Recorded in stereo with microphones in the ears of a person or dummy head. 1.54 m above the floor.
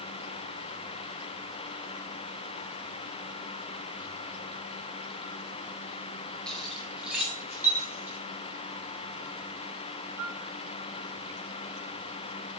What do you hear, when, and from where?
6.5 s keys jangling: 10° left (ahead or behind), 1.6 m; by 8.2 s 10° right (ahead or behind), 4 m
10.2 s a piano: 65° right (ahead or behind), 1.7 m